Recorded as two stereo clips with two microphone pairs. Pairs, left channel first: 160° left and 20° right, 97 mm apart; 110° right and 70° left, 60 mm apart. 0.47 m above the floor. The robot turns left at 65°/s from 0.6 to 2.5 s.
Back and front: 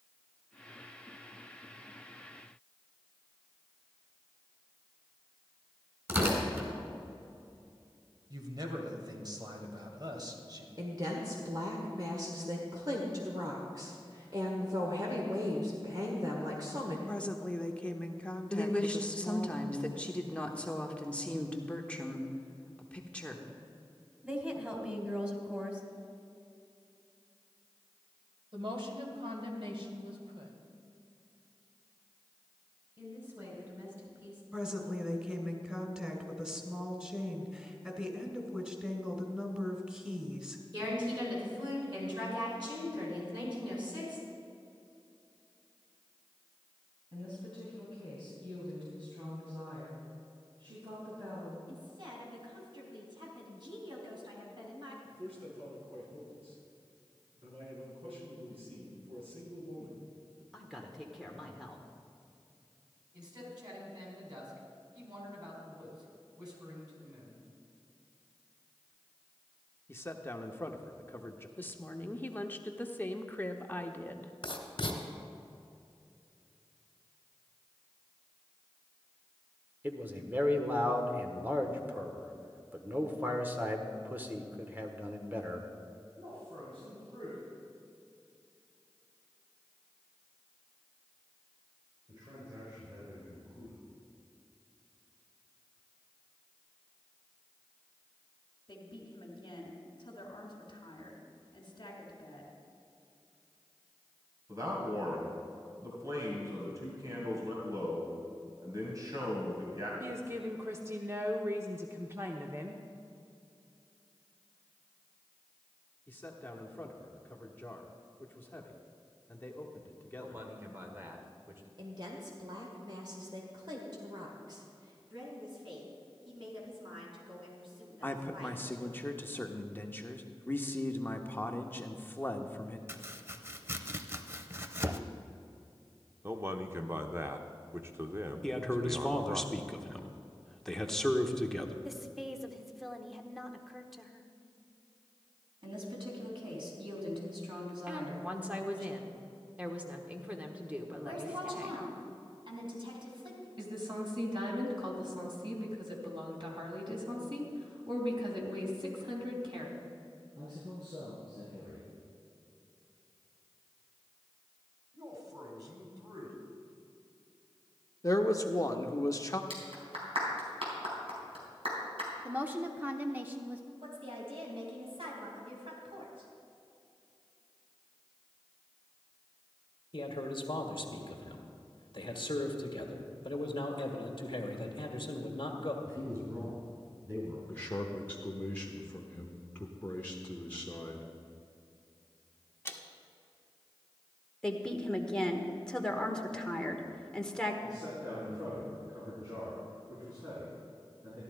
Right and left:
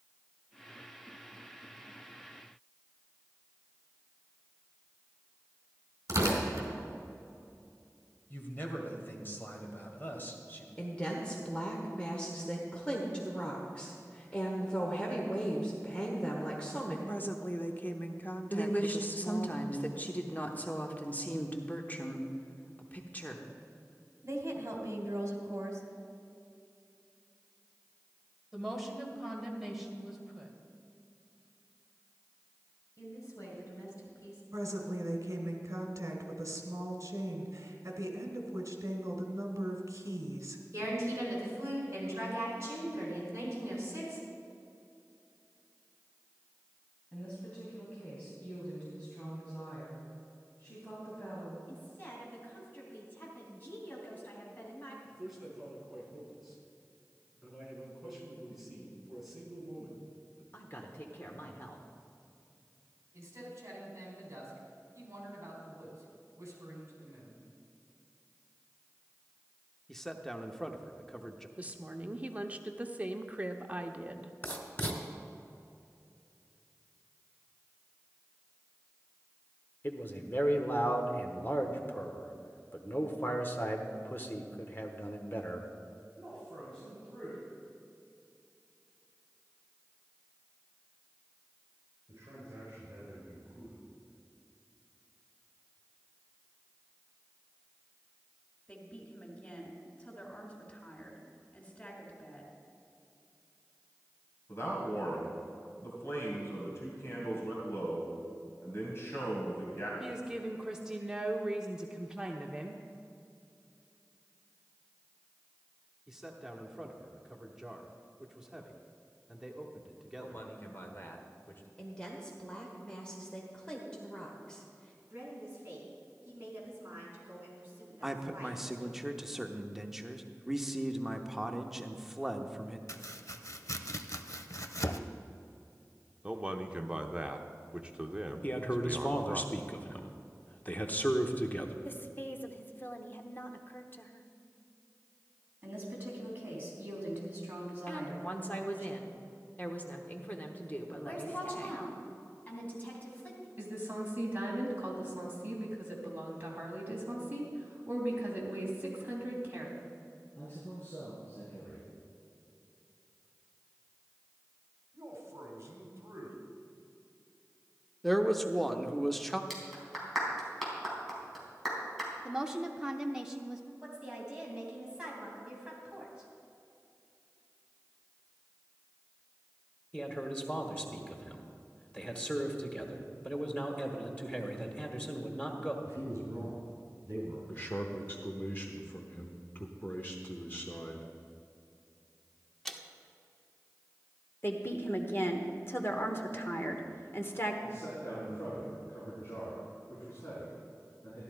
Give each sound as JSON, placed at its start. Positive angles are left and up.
{"t": 6.1, "sound": "tearing paper", "azimuth_deg": 45, "distance_m": 3.0}
{"t": 8.3, "sound": "a man speaking", "azimuth_deg": -60, "distance_m": 1.9}
{"t": 10.8, "sound": "a woman speaking", "azimuth_deg": -45, "distance_m": 1.5}
{"t": 17.1, "sound": "a woman speaking", "azimuth_deg": -130, "distance_m": 0.9}
{"t": 18.5, "sound": "a woman speaking", "azimuth_deg": -130, "distance_m": 1.1}
{"t": 24.2, "sound": "a woman speaking", "azimuth_deg": 50, "distance_m": 2.0}
{"t": 28.5, "sound": "a woman speaking", "azimuth_deg": -15, "distance_m": 2.0}
{"t": 33.0, "sound": "a woman speaking", "azimuth_deg": -80, "distance_m": 5.5}
{"t": 34.5, "sound": "a woman speaking", "azimuth_deg": 55, "distance_m": 2.0}
{"t": 40.7, "sound": "a woman speaking", "azimuth_deg": 25, "distance_m": 5.5}
{"t": 47.1, "sound": "a woman speaking", "azimuth_deg": -45, "distance_m": 3.5}
{"t": 51.7, "sound": "a woman speaking", "azimuth_deg": -55, "distance_m": 3.5}
{"t": 55.0, "sound": "a man speaking", "azimuth_deg": -15, "distance_m": 5.0}
{"t": 60.5, "sound": "a man speaking", "azimuth_deg": -105, "distance_m": 1.1}
{"t": 63.1, "sound": "a man speaking", "azimuth_deg": 25, "distance_m": 4.0}
{"t": 69.9, "sound": "a man speaking", "azimuth_deg": 175, "distance_m": 0.8}
{"t": 71.6, "sound": "a woman speaking", "azimuth_deg": 110, "distance_m": 0.8}
{"t": 74.4, "sound": "writing", "azimuth_deg": -165, "distance_m": 1.9}
{"t": 79.8, "sound": "a man speaking", "azimuth_deg": -80, "distance_m": 1.2}
{"t": 86.2, "sound": "a man speaking", "azimuth_deg": -35, "distance_m": 4.0}
{"t": 92.1, "sound": "a man speaking", "azimuth_deg": 25, "distance_m": 5.5}
{"t": 98.7, "sound": "a woman speaking", "azimuth_deg": 180, "distance_m": 2.0}
{"t": 104.5, "sound": "a man speaking", "azimuth_deg": -70, "distance_m": 3.0}
{"t": 110.0, "sound": "a woman speaking", "azimuth_deg": 0, "distance_m": 0.7}
{"t": 116.1, "sound": "a man speaking", "azimuth_deg": 140, "distance_m": 1.3}
{"t": 120.2, "sound": "a man speaking", "azimuth_deg": -75, "distance_m": 1.4}
{"t": 121.8, "sound": "a woman speaking", "azimuth_deg": -40, "distance_m": 1.7}
{"t": 125.1, "sound": "a woman speaking", "azimuth_deg": 15, "distance_m": 4.5}
{"t": 128.0, "sound": "a man speaking", "azimuth_deg": 145, "distance_m": 0.8}
{"t": 132.9, "sound": "chopping", "azimuth_deg": -80, "distance_m": 0.6}
{"t": 136.2, "sound": "a man speaking", "azimuth_deg": 15, "distance_m": 0.7}
{"t": 138.4, "sound": "a man speaking", "azimuth_deg": -115, "distance_m": 0.9}
{"t": 141.8, "sound": "a woman speaking", "azimuth_deg": -105, "distance_m": 0.8}
{"t": 145.6, "sound": "a woman speaking", "azimuth_deg": 10, "distance_m": 3.5}
{"t": 147.9, "sound": "a woman speaking", "azimuth_deg": -80, "distance_m": 1.1}
{"t": 151.0, "sound": "a woman speaking", "azimuth_deg": -50, "distance_m": 3.5}
{"t": 153.6, "sound": "a woman speaking", "azimuth_deg": 10, "distance_m": 3.0}
{"t": 160.3, "sound": "a man speaking", "azimuth_deg": -55, "distance_m": 4.5}
{"t": 164.9, "sound": "a man speaking", "azimuth_deg": 30, "distance_m": 3.0}
{"t": 168.0, "sound": "a man speaking", "azimuth_deg": 165, "distance_m": 0.8}
{"t": 169.5, "sound": "a clap", "azimuth_deg": -25, "distance_m": 3.5}
{"t": 172.2, "sound": "a woman speaking", "azimuth_deg": 5, "distance_m": 0.7}
{"t": 173.8, "sound": "a woman speaking", "azimuth_deg": -5, "distance_m": 3.0}
{"t": 179.9, "sound": "a man speaking", "azimuth_deg": -175, "distance_m": 1.5}
{"t": 185.8, "sound": "a man speaking", "azimuth_deg": 35, "distance_m": 4.5}
{"t": 187.5, "sound": "a man speaking", "azimuth_deg": -140, "distance_m": 1.0}
{"t": 192.7, "sound": "a man speaking", "azimuth_deg": 175, "distance_m": 1.0}
{"t": 194.4, "sound": "a woman speaking", "azimuth_deg": -120, "distance_m": 1.2}
{"t": 197.6, "sound": "a man speaking", "azimuth_deg": -65, "distance_m": 5.5}